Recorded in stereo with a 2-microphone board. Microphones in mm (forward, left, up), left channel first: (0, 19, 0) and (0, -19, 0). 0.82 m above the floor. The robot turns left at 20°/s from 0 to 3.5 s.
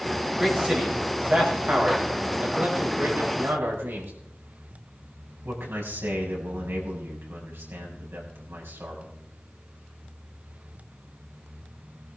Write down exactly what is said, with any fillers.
Great city, vast power, a glimpse of greatness beyond our dreams. What can I say that will enable you to understand the depth of my sorrow?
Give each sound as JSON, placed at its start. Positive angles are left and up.
{"t": 0.4, "sound": "a man speaking", "side_deg": -20, "distance_m": 5.0}
{"t": 5.5, "sound": "a man speaking", "side_deg": -80, "distance_m": 5.5}